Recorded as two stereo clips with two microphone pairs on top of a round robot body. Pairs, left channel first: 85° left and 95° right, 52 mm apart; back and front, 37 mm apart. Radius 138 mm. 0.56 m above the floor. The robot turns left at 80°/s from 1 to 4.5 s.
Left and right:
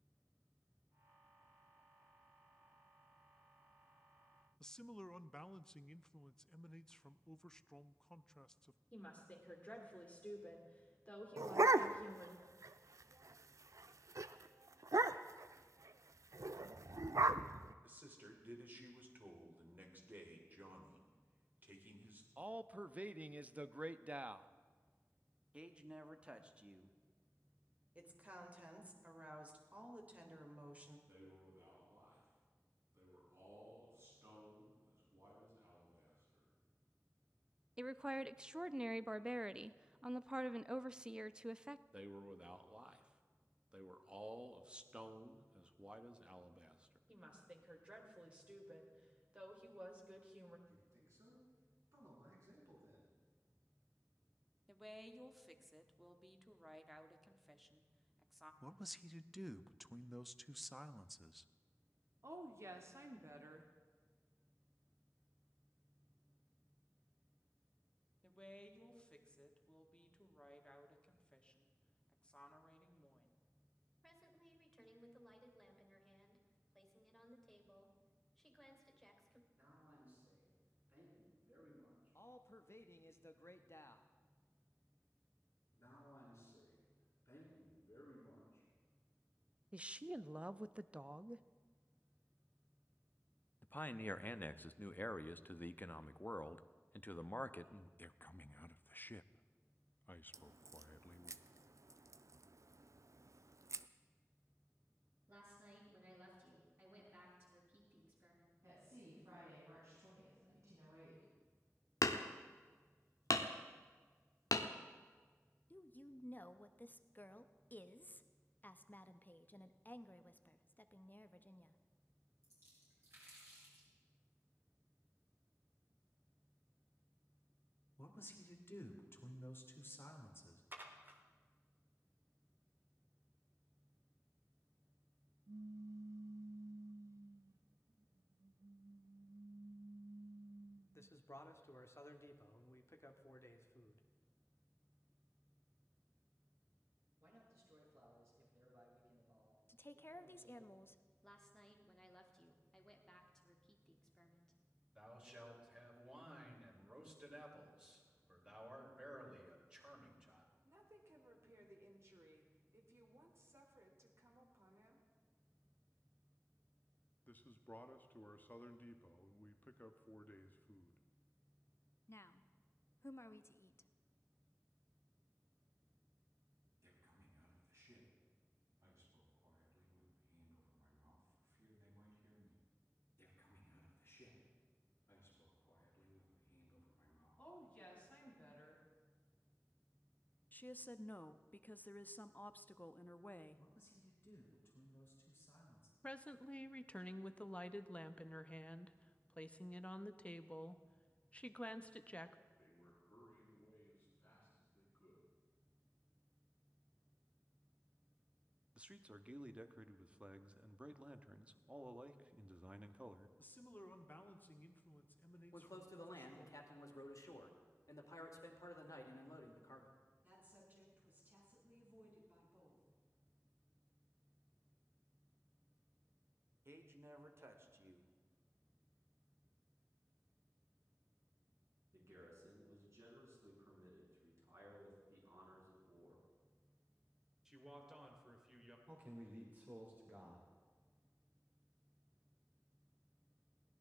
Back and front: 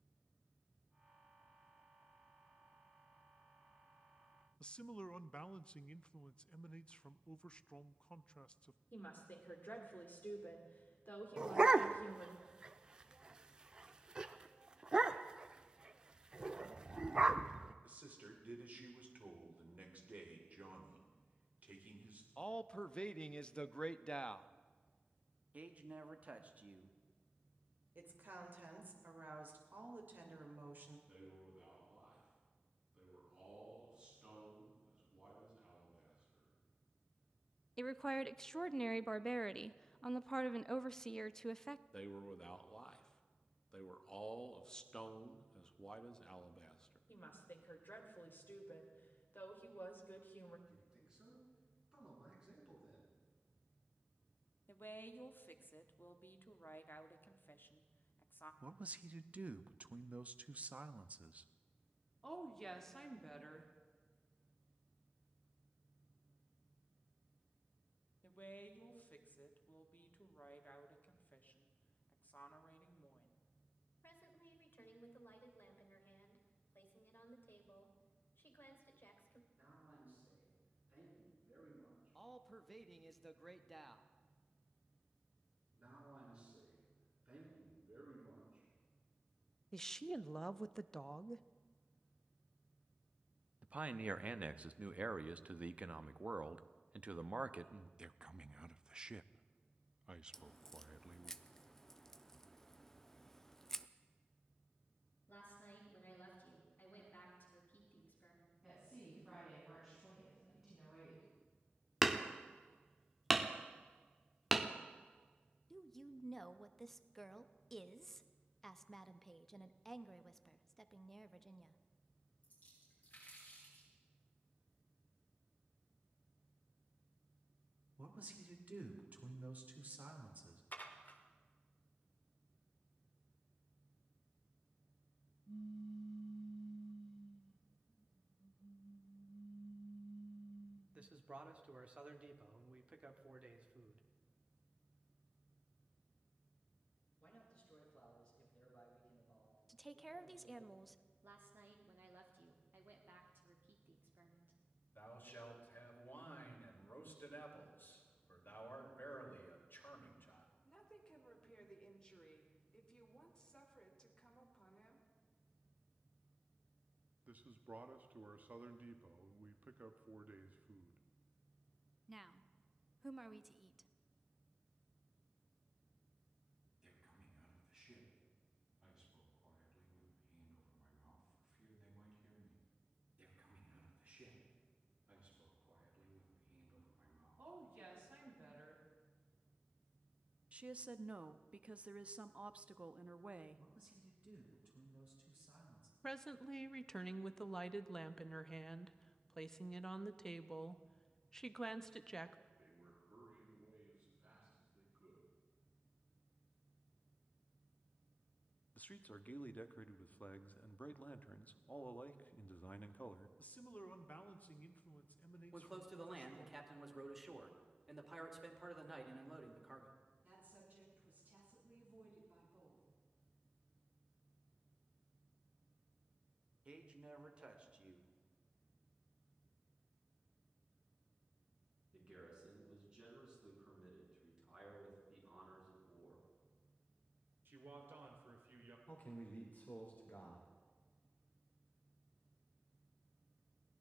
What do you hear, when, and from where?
4.6 s a man speaking: 170° left, 0.6 m
8.9 s a woman speaking: 160° left, 2.5 m
11.4 s a dog barking: 70° right, 0.5 m
17.8 s a man speaking: 45° right, 3 m
22.4 s a man speaking: 130° right, 0.8 m
25.5 s a man speaking: 35° right, 1.4 m
27.9 s a woman speaking: 30° right, 2.5 m
31.1 s a man speaking: 65° right, 7.5 m
37.8 s a woman speaking: 125° right, 0.6 m
41.9 s a man speaking: 130° right, 1.3 m
47.1 s a woman speaking: 160° right, 2.5 m
50.7 s a man speaking: 70° right, 7 m
54.7 s a woman speaking: 175° right, 1.3 m
58.6 s a man speaking: 15° right, 0.8 m
62.2 s a woman speaking: 105° right, 1.5 m
68.2 s a woman speaking: 160° left, 1.9 m
74.0 s a woman speaking: 175° left, 3 m
79.5 s a man speaking: 35° right, 9 m
82.2 s a man speaking: 95° left, 1.1 m
85.7 s a man speaking: 45° left, 7.5 m
89.7 s a woman speaking: 120° right, 0.7 m
93.6 s a man speaking: 35° left, 0.8 m
98.0 s a man speaking: 50° left, 0.6 m
100.3 s a crack: 105° right, 0.6 m
105.3 s a woman speaking: 140° right, 9 m
108.6 s a woman speaking: 85° right, 7 m
112.0 s hammering: 85° left, 1.0 m
115.7 s a woman speaking: 115° left, 1.1 m
122.4 s a splash: 135° right, 6.5 m
128.0 s a man speaking: 40° left, 2.5 m
130.7 s dishes clattering: 140° right, 1.6 m
135.5 s a pop: 100° right, 0.5 m
140.9 s a man speaking: 55° left, 1.6 m
147.2 s a man speaking: 120° right, 8.5 m
149.7 s a woman speaking: 95° left, 1.0 m
151.2 s a woman speaking: 5° left, 1.8 m
154.9 s a man speaking: 160° right, 3.5 m
160.7 s a woman speaking: 115° right, 3 m
167.3 s a man speaking: 30° left, 1.1 m
172.1 s a woman speaking: 85° left, 0.9 m
176.8 s a man speaking: 75° right, 6 m
183.2 s a man speaking: 40° left, 9 m
187.4 s a woman speaking: 20° left, 5.5 m
190.5 s a woman speaking: 35° left, 0.9 m
193.6 s a man speaking: 40° left, 3.5 m
196.0 s a woman speaking: 135° left, 1.0 m
202.4 s a man speaking: 25° left, 9 m
208.8 s a man speaking: 150° right, 1.1 m
213.4 s a man speaking: 145° left, 1.6 m
215.5 s a man speaking: 85° left, 2.5 m
220.2 s a woman speaking: 40° right, 7.5 m
226.7 s a man speaking: 60° right, 2 m
231.9 s a man speaking: 70° right, 7 m
237.4 s a man speaking: 15° right, 2.5 m
238.9 s a man speaking: 145° right, 3 m